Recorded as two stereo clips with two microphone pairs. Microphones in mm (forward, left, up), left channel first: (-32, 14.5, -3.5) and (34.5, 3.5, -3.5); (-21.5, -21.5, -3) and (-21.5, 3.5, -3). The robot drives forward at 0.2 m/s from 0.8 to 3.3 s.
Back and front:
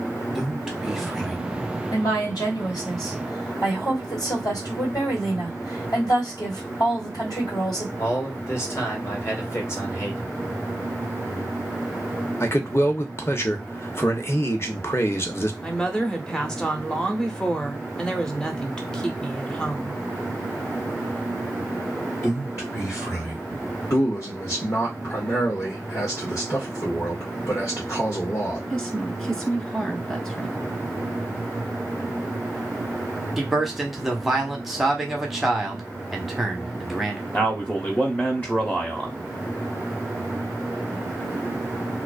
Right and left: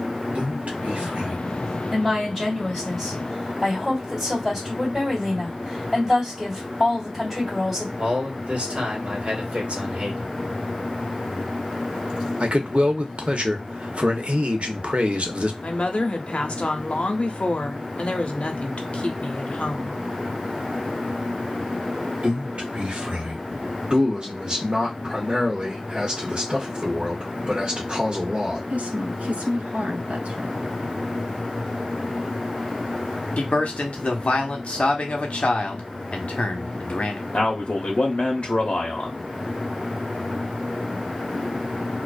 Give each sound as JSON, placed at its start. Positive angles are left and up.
{"t": 0.3, "sound": "a man speaking", "azimuth_deg": 75, "distance_m": 0.9}
{"t": 1.9, "sound": "a woman speaking", "azimuth_deg": 175, "distance_m": 1.6}
{"t": 8.0, "sound": "a man speaking", "azimuth_deg": 125, "distance_m": 1.2}
{"t": 12.4, "sound": "a man speaking", "azimuth_deg": 125, "distance_m": 0.6}
{"t": 15.6, "sound": "a woman speaking", "azimuth_deg": -110, "distance_m": 0.6}
{"t": 22.2, "sound": "a man speaking", "azimuth_deg": 135, "distance_m": 1.1}
{"t": 23.9, "sound": "a man speaking", "azimuth_deg": 145, "distance_m": 0.8}
{"t": 28.7, "sound": "a woman speaking", "azimuth_deg": 95, "distance_m": 1.0}
{"t": 33.4, "sound": "a man speaking", "azimuth_deg": -95, "distance_m": 0.7}
{"t": 37.3, "sound": "a man speaking", "azimuth_deg": -120, "distance_m": 0.7}